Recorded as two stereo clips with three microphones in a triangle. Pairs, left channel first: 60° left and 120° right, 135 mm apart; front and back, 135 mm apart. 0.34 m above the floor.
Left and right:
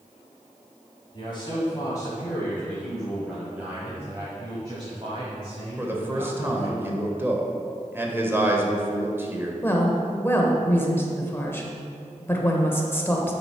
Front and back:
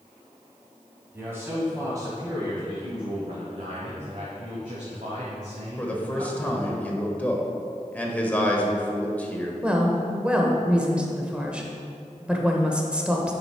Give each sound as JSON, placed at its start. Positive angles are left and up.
{"t": 1.1, "sound": "a man speaking", "azimuth_deg": 105, "distance_m": 1.9}
{"t": 5.8, "sound": "a man speaking", "azimuth_deg": -65, "distance_m": 1.0}
{"t": 9.6, "sound": "a woman speaking", "azimuth_deg": 110, "distance_m": 0.9}